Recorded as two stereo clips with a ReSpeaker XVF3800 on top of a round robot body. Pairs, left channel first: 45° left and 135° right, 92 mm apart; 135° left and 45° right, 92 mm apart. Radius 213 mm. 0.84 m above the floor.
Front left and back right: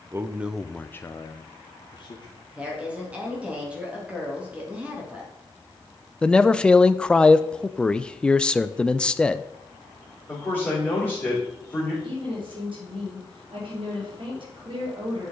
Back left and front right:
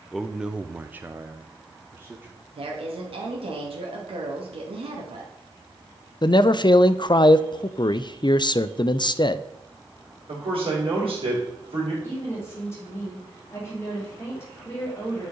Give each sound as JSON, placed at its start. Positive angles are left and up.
{"t": 0.1, "sound": "a man speaking", "azimuth_deg": -135, "distance_m": 0.7}
{"t": 2.5, "sound": "a woman speaking", "azimuth_deg": -60, "distance_m": 1.2}
{"t": 6.2, "sound": "a man speaking", "azimuth_deg": 125, "distance_m": 0.5}
{"t": 10.3, "sound": "a man speaking", "azimuth_deg": -30, "distance_m": 2.5}
{"t": 12.0, "sound": "a woman speaking", "azimuth_deg": -160, "distance_m": 3.0}